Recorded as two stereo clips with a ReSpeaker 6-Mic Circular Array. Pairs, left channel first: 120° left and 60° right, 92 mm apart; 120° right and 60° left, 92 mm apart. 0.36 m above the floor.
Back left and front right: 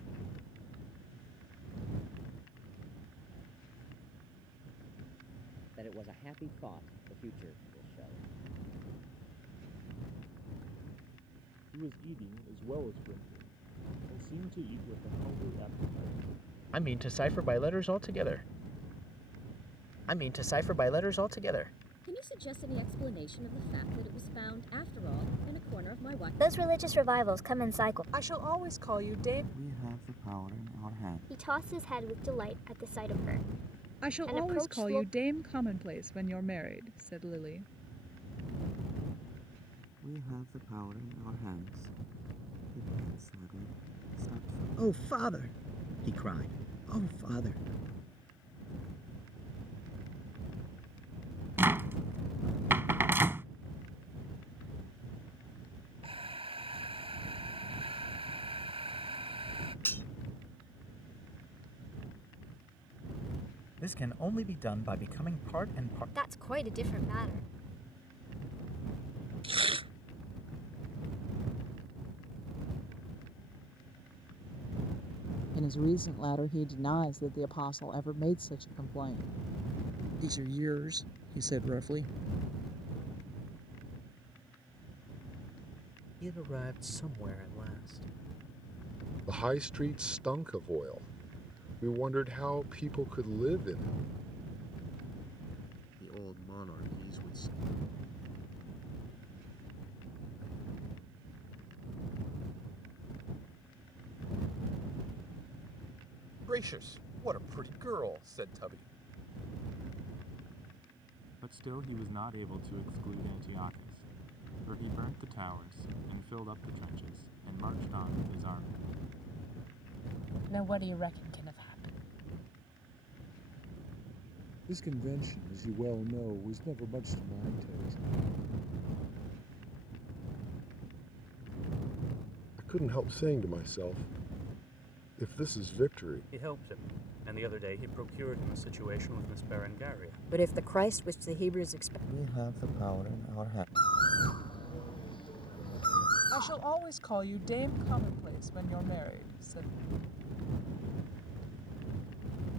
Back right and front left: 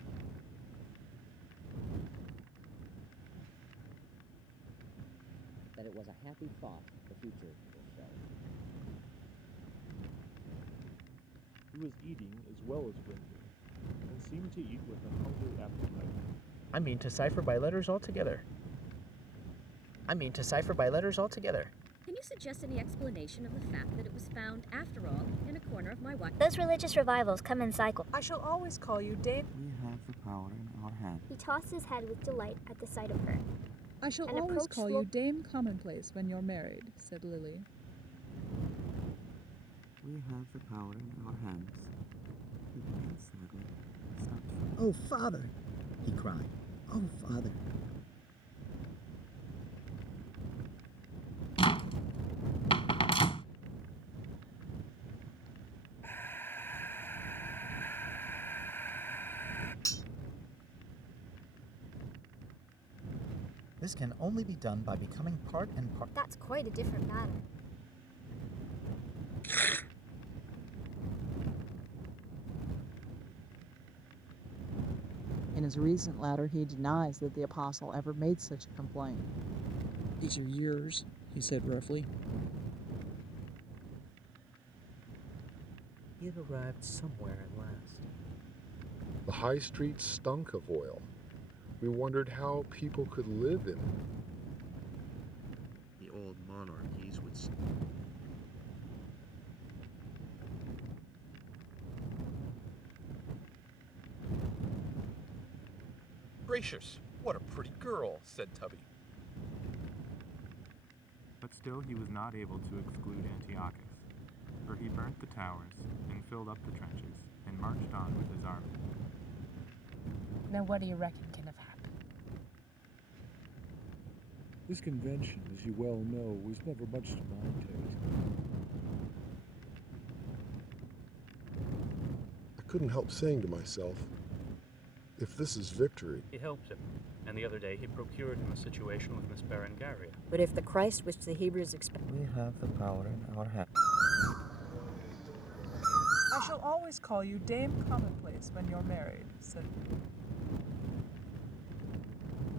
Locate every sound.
5.8 s a man speaking: 20° left
11.7 s a man speaking: 35° right
16.7 s a man speaking: 165° right
20.1 s a man speaking: 90° left
22.1 s a woman speaking: 150° left
26.4 s a woman speaking: 25° right
28.1 s a woman speaking: 80° right
29.5 s a man speaking: straight ahead
31.3 s a woman speaking: 120° right
34.0 s a woman speaking: 20° left
40.0 s a man speaking: 5° right
44.8 s a man speaking: 160° right
51.6 s a cupboard door: 125° right
56.0 s breathing: 55° right
59.9 s cutlery clinking: 175° right
63.8 s a man speaking: 60° left
66.2 s a woman speaking: 155° right
69.4 s tearing paper: 55° right
75.5 s a woman speaking: 140° left
80.2 s a woman speaking: 105° right
86.2 s a man speaking: 25° left
89.3 s a man speaking: 5° left
96.0 s a man speaking: 155° left
106.5 s a man speaking: 35° right
111.4 s a man speaking: 55° right
120.5 s a woman speaking: 100° left
124.7 s a man speaking: 10° right
132.6 s a man speaking: 145° left
136.3 s a man speaking: 60° right
140.3 s a woman speaking: 100° left
142.1 s a man speaking: 125° left
143.8 s a bird: 145° left
146.3 s a woman speaking: 110° left